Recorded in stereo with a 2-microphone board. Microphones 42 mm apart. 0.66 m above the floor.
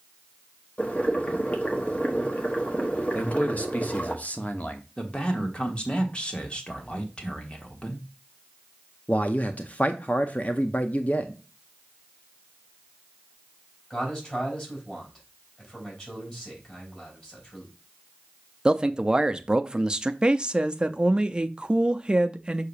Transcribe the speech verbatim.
They employed a species of signaling. The banner comes next, says Starlight, tearing it open. Why, you have to fight hard for every bite you get. God has tried us with want, and for my children's sake I am glad of such relief. They'll think the wires broke from the string. Base says that only a cool head and a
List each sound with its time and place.
0.8 s boiling: 30° left (ahead or behind), 1.2 m
3.1 s a man speaking: 40° left (ahead or behind), 1.0 m
5.0 s a man speaking: 25° left (ahead or behind), 1.4 m
9.1 s a man speaking: 35° left (ahead or behind), 0.6 m
13.9 s a man speaking: 25° left (ahead or behind), 4 m
18.6 s a man speaking: 20° right (ahead or behind), 0.5 m
20.2 s a woman speaking: 20° right (ahead or behind), 0.6 m